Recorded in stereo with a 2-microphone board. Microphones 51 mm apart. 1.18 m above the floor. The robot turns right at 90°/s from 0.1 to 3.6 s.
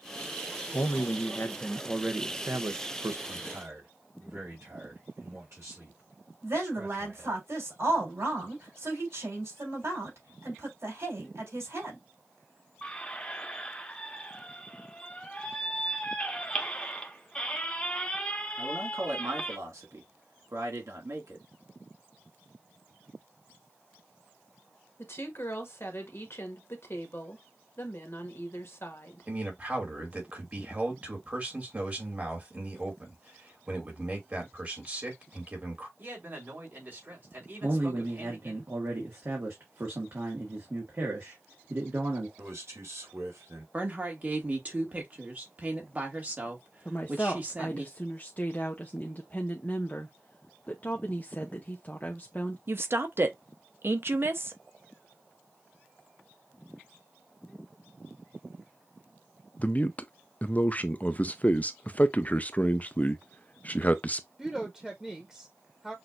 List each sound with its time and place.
0.7 s a man speaking: 75° left, 0.8 m; by 3.2 s 65° right, 0.8 m
3.3 s a man speaking: 80° right, 2.5 m; by 7.4 s 70° right (ahead or behind), 2.5 m
6.4 s a woman speaking: 60° right (ahead or behind), 4 m
12.8 s a squeak: 20° left (ahead or behind), 0.8 m
18.6 s a man speaking: 80° right, 2.0 m
25.0 s a woman speaking: 55° left (ahead or behind), 1.5 m
29.3 s a man speaking: 30° right (ahead or behind), 2 m
36.0 s a man speaking: 45° right (ahead or behind), 3.5 m
37.6 s a man speaking: 55° right (ahead or behind), 1.7 m
42.4 s a man speaking: 70° right (ahead or behind), 2 m
43.7 s a woman speaking: 35° right (ahead or behind), 1.8 m
46.9 s a woman speaking: 35° left (ahead or behind), 0.7 m
52.7 s a woman speaking: 50° right (ahead or behind), 0.7 m
59.6 s a man speaking: 35° left (ahead or behind), 0.5 m
64.4 s a woman speaking: 5° right (ahead or behind), 0.7 m